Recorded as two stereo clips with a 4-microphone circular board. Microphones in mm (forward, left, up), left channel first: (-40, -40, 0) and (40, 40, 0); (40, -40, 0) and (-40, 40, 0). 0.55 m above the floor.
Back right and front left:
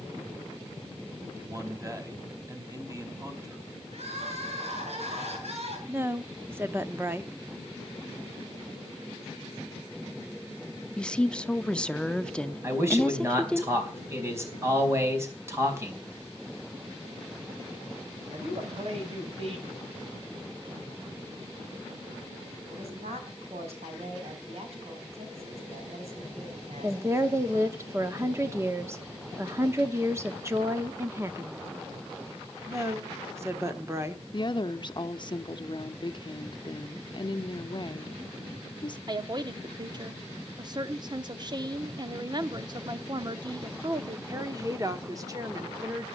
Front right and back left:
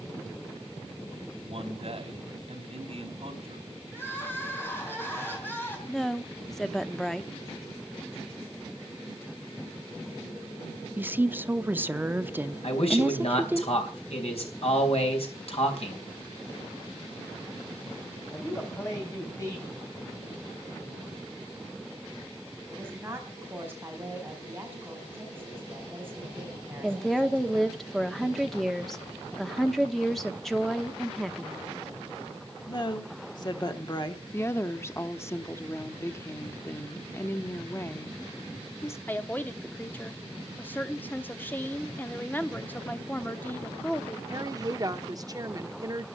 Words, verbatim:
One day, an Indian hunter. No, said Button-Bright. You seem so reserved and... I wish and you would not you talk. It is always talking. Are you afraid, you thief? It is not, of course, by way of theatrical intensity. And there they lived for a hundred years, a hundred years of joy and happiness. No, said Button-Bright. The others all assembled around Big Hand then, and in their way. I avoided the creature. A certain sense of shame and the remembrance of my former deed of cruelty. Harry Haydock, as chairman, entered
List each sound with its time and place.
1.4 s a man speaking: 105° left, 3 m
3.9 s crying: 25° left, 6 m
5.9 s a woman speaking: 35° left, 0.7 m
11.0 s a woman speaking: 160° left, 0.6 m
12.6 s a man speaking: 20° right, 4.5 m
18.3 s a man speaking: 15° left, 4 m
22.7 s a woman speaking: 65° left, 5 m
26.8 s a woman speaking: 40° left, 1.1 m
32.7 s a woman speaking: 15° right, 1.5 m
34.3 s a woman speaking: 105° right, 0.9 m
39.1 s a woman speaking: 20° left, 0.8 m
44.3 s a woman speaking: 95° left, 1.0 m